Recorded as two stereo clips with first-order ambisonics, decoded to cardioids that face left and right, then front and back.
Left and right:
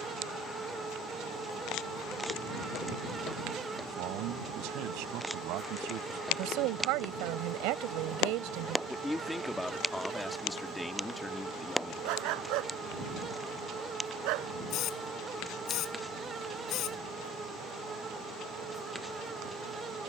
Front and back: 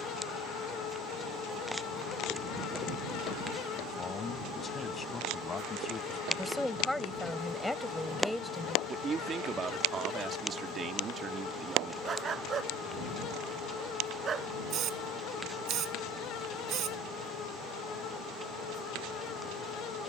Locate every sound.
3.8 s a man speaking: 70° right
6.3 s a woman speaking: 85° right
8.9 s a man speaking: 165° left
12.0 s a dog barking: 115° right
14.7 s a hiss: 130° left